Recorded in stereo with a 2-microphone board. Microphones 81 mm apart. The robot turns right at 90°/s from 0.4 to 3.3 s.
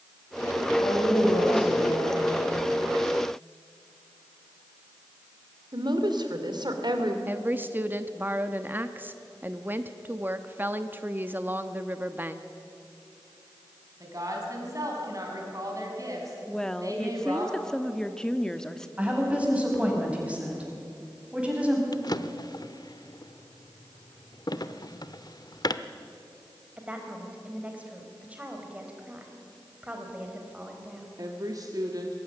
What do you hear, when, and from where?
0.8 s a woman speaking: 70° left, 7 m; by 2.5 s 135° right, 7 m
5.7 s a woman speaking: 60° right (ahead or behind), 2.5 m
7.3 s a woman speaking: 25° right (ahead or behind), 0.8 m
14.0 s a woman speaking: 40° right (ahead or behind), 5 m
16.5 s a woman speaking: 10° left (ahead or behind), 0.9 m
19.0 s a woman speaking: 15° right (ahead or behind), 5 m
21.9 s a drawer: 55° left (ahead or behind), 0.8 m
26.8 s a woman speaking: 15° right (ahead or behind), 3.5 m
31.2 s a woman speaking: 50° right (ahead or behind), 1.5 m